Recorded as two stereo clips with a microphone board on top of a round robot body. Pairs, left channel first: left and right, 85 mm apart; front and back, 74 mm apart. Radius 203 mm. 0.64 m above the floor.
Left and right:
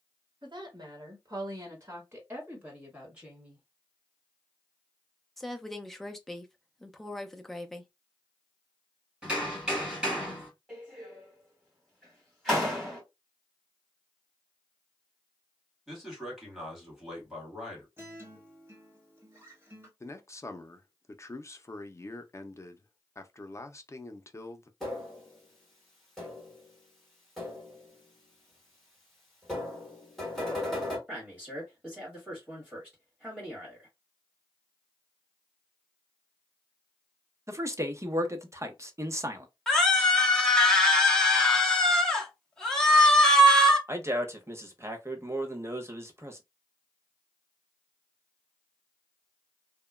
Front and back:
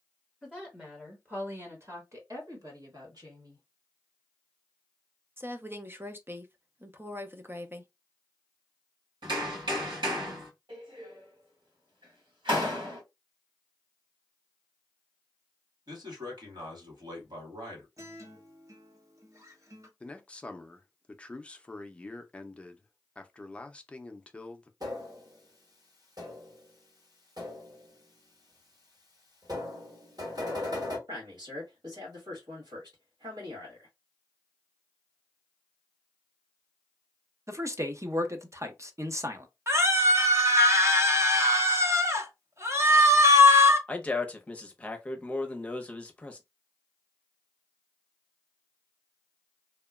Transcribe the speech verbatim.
For that matter, Pollyanna talked to everybody about Jamie. Serve with English roast beef and pour over the gravy. This is recognized of late by Ryder. The next summer, the truce for a year ended, after lasting until the... Pardon me, sir. Let's have the first one first. How many are there? The first day, he worked at the types, in silence. I doubt if Missus Packard more than knows of his presence.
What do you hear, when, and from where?
0.4 s a woman speaking: 95° right, 1.3 m; by 3.6 s 175° right, 1.9 m
5.4 s a woman speaking: 175° left, 0.7 m
9.2 s hammering: 170° right, 1.8 m
10.7 s a door slam: 175° left, 2 m
15.9 s a man speaking: straight behind, 2 m
18.0 s a guitar: 150° right, 1.4 m
20.0 s a man speaking: 65° left, 0.7 m
24.8 s tapping: straight behind, 1.9 m
31.1 s a man speaking: 175° right, 1.8 m
37.5 s a man speaking: 140° right, 0.8 m
39.7 s a scream: 170° left, 1.3 m
43.9 s a man speaking: 60° right, 0.9 m